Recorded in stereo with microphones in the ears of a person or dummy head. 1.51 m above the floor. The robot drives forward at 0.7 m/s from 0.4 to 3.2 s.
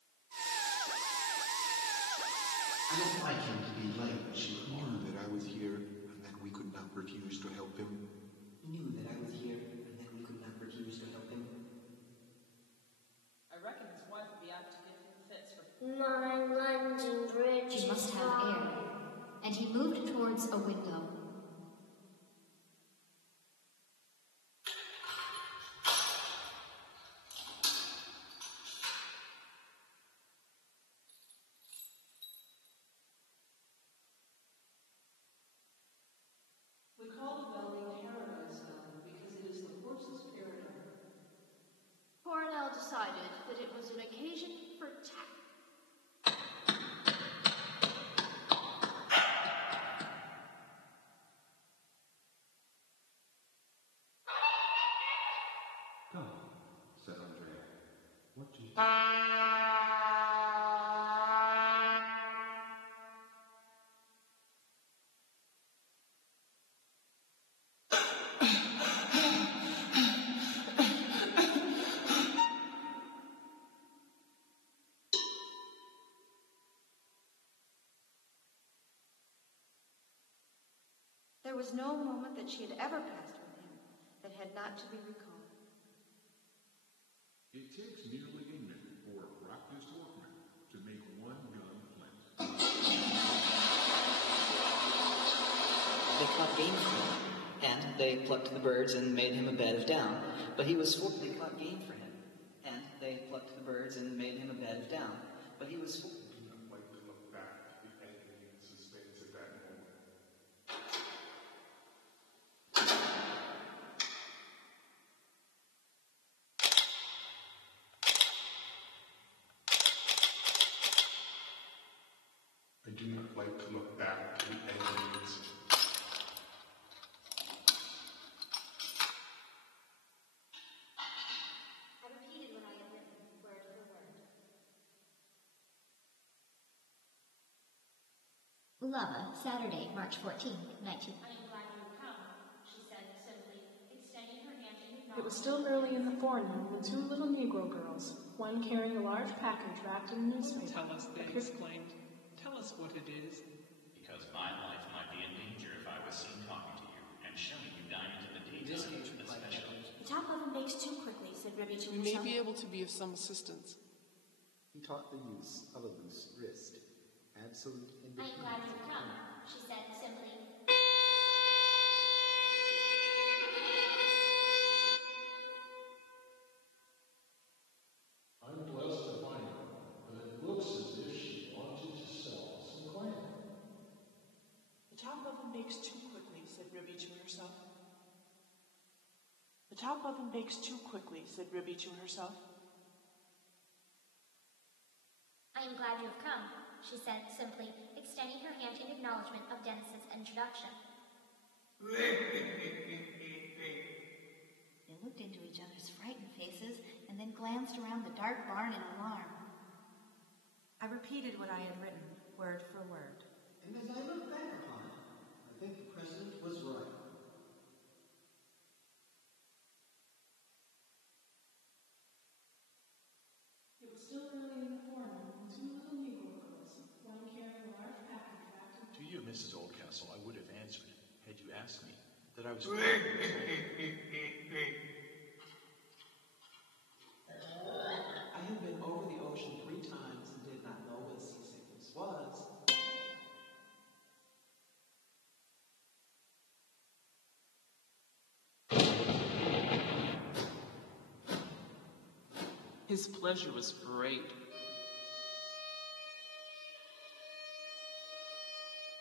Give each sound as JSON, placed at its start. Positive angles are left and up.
{"t": 2.9, "sound": "a man speaking", "side_deg": 15, "distance_m": 5.5}
{"t": 4.7, "sound": "a man speaking", "side_deg": 0, "distance_m": 1.3}
{"t": 8.6, "sound": "a man speaking", "side_deg": 35, "distance_m": 3.5}
{"t": 13.5, "sound": "a woman speaking", "side_deg": 30, "distance_m": 1.7}
{"t": 15.8, "sound": "singing", "side_deg": 75, "distance_m": 1.7}
{"t": 17.7, "sound": "a woman speaking", "side_deg": 70, "distance_m": 1.7}
{"t": 24.7, "sound": "crushing", "side_deg": 35, "distance_m": 4.0}
{"t": 31.1, "sound": "keys jangling", "side_deg": -15, "distance_m": 0.8}
{"t": 37.0, "sound": "a woman speaking", "side_deg": 30, "distance_m": 5.5}
{"t": 42.2, "sound": "a woman speaking", "side_deg": -5, "distance_m": 0.8}
{"t": 46.3, "sound": "a clap", "side_deg": 45, "distance_m": 1.2}
{"t": 49.1, "sound": "a dog barking", "side_deg": 75, "distance_m": 5.0}
{"t": 54.3, "sound": "a scream", "side_deg": 70, "distance_m": 5.0}
{"t": 56.1, "sound": "a man speaking", "side_deg": -40, "distance_m": 1.2}
{"t": 58.8, "sound": "a trumpet", "side_deg": 30, "distance_m": 0.8}
{"t": 67.9, "sound": "breathing", "side_deg": 75, "distance_m": 1.3}
{"t": 72.4, "sound": "a violin", "side_deg": 60, "distance_m": 0.5}
{"t": 75.1, "sound": "a cowbell", "side_deg": 50, "distance_m": 1.8}
{"t": 81.4, "sound": "a woman speaking", "side_deg": 5, "distance_m": 1.0}
{"t": 87.5, "sound": "a man speaking", "side_deg": -45, "distance_m": 1.1}
{"t": 92.4, "sound": "a toilet flushing", "side_deg": 20, "distance_m": 1.4}
{"t": 96.2, "sound": "a man speaking", "side_deg": 35, "distance_m": 1.2}
{"t": 101.2, "sound": "a man speaking", "side_deg": 35, "distance_m": 1.2}
{"t": 106.2, "sound": "a man speaking", "side_deg": -15, "distance_m": 1.6}
{"t": 110.7, "sound": "a door slam", "side_deg": 70, "distance_m": 3.5}
{"t": 116.6, "sound": "a camera shutter", "side_deg": 50, "distance_m": 0.5}
{"t": 122.8, "sound": "a man speaking", "side_deg": 45, "distance_m": 2.0}
{"t": 124.4, "sound": "crushing", "side_deg": 55, "distance_m": 0.7}
{"t": 130.5, "sound": "dishes clattering", "side_deg": 35, "distance_m": 5.5}
{"t": 132.0, "sound": "a woman speaking", "side_deg": 55, "distance_m": 4.5}
{"t": 138.8, "sound": "a woman speaking", "side_deg": 5, "distance_m": 1.2}
{"t": 141.2, "sound": "a woman speaking", "side_deg": -5, "distance_m": 4.0}
{"t": 145.2, "sound": "a woman speaking", "side_deg": -15, "distance_m": 1.0}
{"t": 150.4, "sound": "a woman speaking", "side_deg": 65, "distance_m": 1.8}
{"t": 153.9, "sound": "a man speaking", "side_deg": 45, "distance_m": 4.5}
{"t": 158.6, "sound": "a man speaking", "side_deg": 75, "distance_m": 1.6}
{"t": 160.0, "sound": "a woman speaking", "side_deg": 70, "distance_m": 1.7}
{"t": 161.9, "sound": "a woman speaking", "side_deg": 35, "distance_m": 0.5}
{"t": 164.7, "sound": "a man speaking", "side_deg": -10, "distance_m": 0.7}
{"t": 168.2, "sound": "a woman speaking", "side_deg": 35, "distance_m": 3.0}
{"t": 170.7, "sound": "a violin", "side_deg": 50, "distance_m": 0.8}
{"t": 178.4, "sound": "a man speaking", "side_deg": 10, "distance_m": 3.0}
{"t": 184.9, "sound": "a woman speaking", "side_deg": 45, "distance_m": 3.0}
{"t": 189.7, "sound": "a woman speaking", "side_deg": -5, "distance_m": 0.5}
{"t": 195.6, "sound": "a woman speaking", "side_deg": -45, "distance_m": 0.6}
{"t": 201.8, "sound": "laughter", "side_deg": 70, "distance_m": 4.5}
{"t": 204.9, "sound": "a woman speaking", "side_deg": 15, "distance_m": 1.6}
{"t": 210.8, "sound": "a woman speaking", "side_deg": -60, "distance_m": 0.6}
{"t": 213.6, "sound": "a man speaking", "side_deg": 70, "distance_m": 2.0}
{"t": 223.8, "sound": "a woman speaking", "side_deg": -20, "distance_m": 4.0}
{"t": 228.9, "sound": "a man speaking", "side_deg": -5, "distance_m": 0.8}
{"t": 232.6, "sound": "laughter", "side_deg": 5, "distance_m": 1.3}
{"t": 235.4, "sound": "chewing", "side_deg": 50, "distance_m": 3.0}
{"t": 238.3, "sound": "a woman speaking", "side_deg": 5, "distance_m": 2.5}
{"t": 242.7, "sound": "a guitar", "side_deg": 30, "distance_m": 1.0}
{"t": 248.7, "sound": "a crack", "side_deg": 35, "distance_m": 0.7}
{"t": 250.3, "sound": "a whoosh", "side_deg": 45, "distance_m": 0.7}
{"t": 252.9, "sound": "a woman speaking", "side_deg": 70, "distance_m": 0.7}
{"t": 254.5, "sound": "a violin", "side_deg": 75, "distance_m": 3.5}